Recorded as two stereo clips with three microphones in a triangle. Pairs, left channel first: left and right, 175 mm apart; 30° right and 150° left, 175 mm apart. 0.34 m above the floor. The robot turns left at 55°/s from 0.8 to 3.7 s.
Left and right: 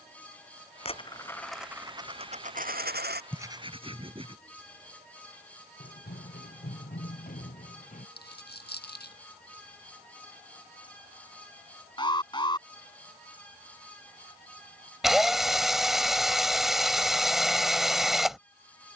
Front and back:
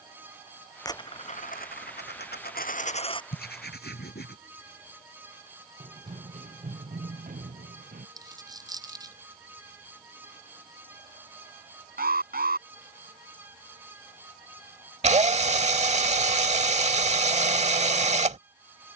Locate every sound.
0.8 s a dropped coin: 40° left; by 3.2 s 90° right
3.3 s writing: 15° right; by 4.4 s 35° right
5.8 s running footsteps: 100° left; by 8.1 s 125° left
8.2 s a dropped coin: 85° left
12.0 s an alarm: 150° left
15.0 s a drill: 175° right